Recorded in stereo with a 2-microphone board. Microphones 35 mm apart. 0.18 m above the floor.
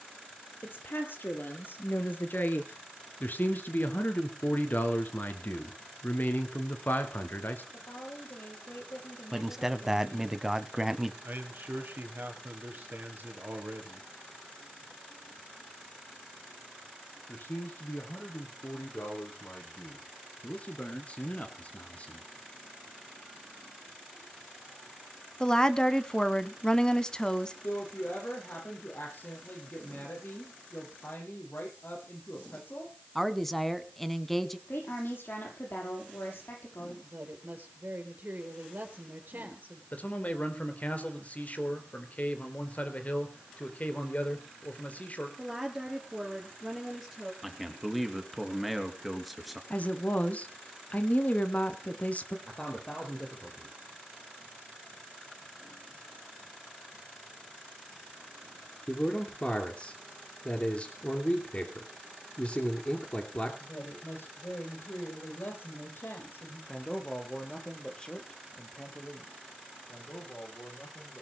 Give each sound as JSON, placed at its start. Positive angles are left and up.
{"t": 0.6, "sound": "a woman speaking", "side_deg": 75, "distance_m": 5.0}
{"t": 3.2, "sound": "a man speaking", "side_deg": 60, "distance_m": 3.0}
{"t": 7.7, "sound": "a woman speaking", "side_deg": 70, "distance_m": 5.0}
{"t": 9.3, "sound": "a man speaking", "side_deg": -15, "distance_m": 1.1}
{"t": 11.2, "sound": "a man speaking", "side_deg": -70, "distance_m": 4.0}
{"t": 17.3, "sound": "a man speaking", "side_deg": 65, "distance_m": 7.0}
{"t": 20.4, "sound": "a man speaking", "side_deg": 40, "distance_m": 2.0}
{"t": 25.4, "sound": "a woman speaking", "side_deg": 20, "distance_m": 1.2}
{"t": 27.6, "sound": "a woman speaking", "side_deg": 65, "distance_m": 6.0}
{"t": 33.1, "sound": "a woman speaking", "side_deg": 5, "distance_m": 1.4}
{"t": 34.7, "sound": "a woman speaking", "side_deg": 75, "distance_m": 6.5}
{"t": 37.0, "sound": "a woman speaking", "side_deg": -65, "distance_m": 4.0}
{"t": 39.9, "sound": "a man speaking", "side_deg": 40, "distance_m": 3.0}
{"t": 45.4, "sound": "a woman speaking", "side_deg": -10, "distance_m": 2.5}
{"t": 47.4, "sound": "a man speaking", "side_deg": -5, "distance_m": 3.0}
{"t": 49.7, "sound": "a woman speaking", "side_deg": 40, "distance_m": 1.8}
{"t": 52.5, "sound": "a man speaking", "side_deg": 25, "distance_m": 6.0}
{"t": 58.9, "sound": "a man speaking", "side_deg": 30, "distance_m": 3.0}
{"t": 63.6, "sound": "a woman speaking", "side_deg": 80, "distance_m": 6.0}
{"t": 66.7, "sound": "a man speaking", "side_deg": 25, "distance_m": 3.5}
{"t": 69.9, "sound": "a man speaking", "side_deg": 65, "distance_m": 9.0}